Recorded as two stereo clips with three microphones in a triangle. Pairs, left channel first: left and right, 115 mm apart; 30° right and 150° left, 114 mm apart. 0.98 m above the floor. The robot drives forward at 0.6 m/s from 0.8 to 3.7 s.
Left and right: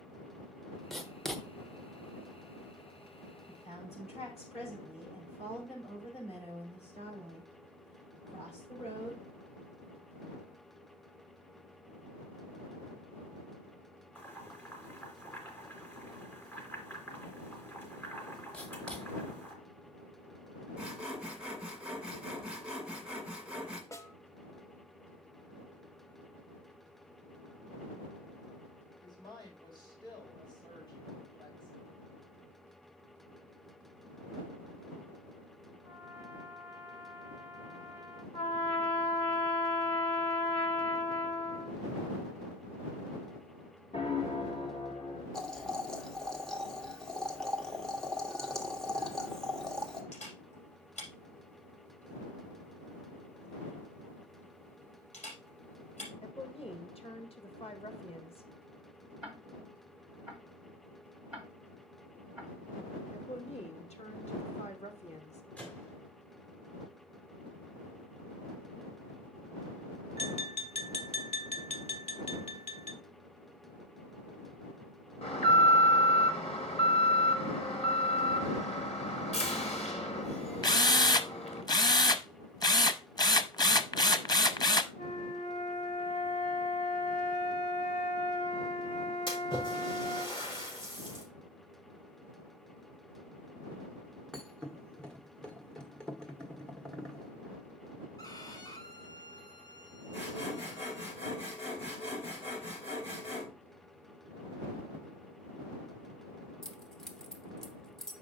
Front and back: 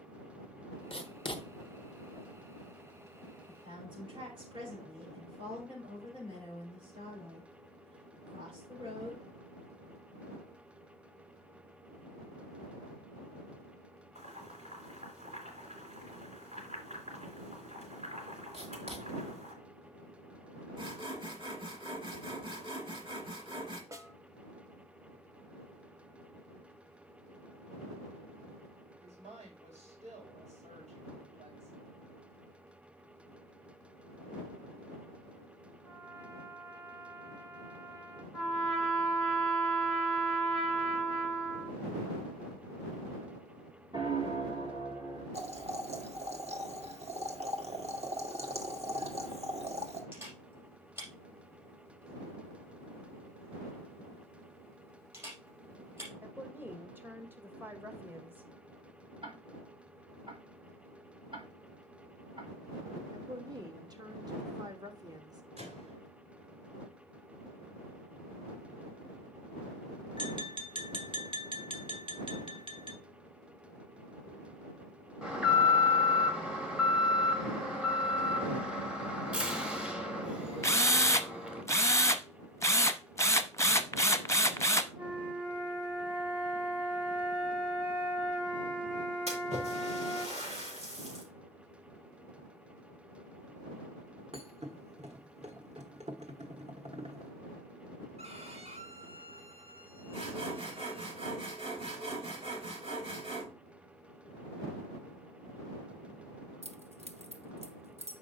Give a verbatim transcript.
He found some tracks presently and followed them over the meadow in the starlight, crossed the road, turned to the five ruffians. Eponine turned to the five ruffians.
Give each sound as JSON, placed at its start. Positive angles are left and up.
{"t": 0.9, "sound": "writing", "azimuth_deg": 0, "distance_m": 1.2}
{"t": 3.5, "sound": "a woman speaking", "azimuth_deg": 105, "distance_m": 4.0}
{"t": 14.2, "sound": "boiling", "azimuth_deg": 160, "distance_m": 3.5}
{"t": 18.5, "sound": "writing", "azimuth_deg": 170, "distance_m": 1.9}
{"t": 20.8, "sound": "sawing", "azimuth_deg": -170, "distance_m": 1.6}
{"t": 23.9, "sound": "a snare drum", "azimuth_deg": 125, "distance_m": 0.8}
{"t": 29.0, "sound": "a woman speaking", "azimuth_deg": 140, "distance_m": 4.0}
{"t": 35.8, "sound": "a trumpet", "azimuth_deg": -155, "distance_m": 1.2}
{"t": 38.3, "sound": "a trumpet", "azimuth_deg": 60, "distance_m": 2.0}
{"t": 43.9, "sound": "a piano", "azimuth_deg": 110, "distance_m": 1.9}
{"t": 45.3, "sound": "boiling", "azimuth_deg": 175, "distance_m": 1.3}
{"t": 50.1, "sound": "a camera shutter", "azimuth_deg": 85, "distance_m": 5.5}
{"t": 56.2, "sound": "a woman speaking", "azimuth_deg": 80, "distance_m": 1.2}
{"t": 59.2, "sound": "ticking", "azimuth_deg": -170, "distance_m": 2.5}
{"t": 63.1, "sound": "a woman speaking", "azimuth_deg": 100, "distance_m": 1.2}
{"t": 65.6, "sound": "a microwave", "azimuth_deg": 170, "distance_m": 3.0}
{"t": 70.2, "sound": "tapping", "azimuth_deg": 110, "distance_m": 1.2}
{"t": 75.2, "sound": "an alarm", "azimuth_deg": 70, "distance_m": 1.4}
{"t": 80.6, "sound": "a drill", "azimuth_deg": 35, "distance_m": 0.7}
{"t": 85.0, "sound": "a flute", "azimuth_deg": 75, "distance_m": 2.5}
{"t": 89.3, "sound": "a splash", "azimuth_deg": 130, "distance_m": 3.0}
{"t": 94.3, "sound": "a thud", "azimuth_deg": 170, "distance_m": 1.4}
{"t": 98.2, "sound": "a violin", "azimuth_deg": 140, "distance_m": 1.7}
{"t": 100.1, "sound": "sawing", "azimuth_deg": 115, "distance_m": 4.0}
{"t": 106.6, "sound": "keys jangling", "azimuth_deg": 175, "distance_m": 1.0}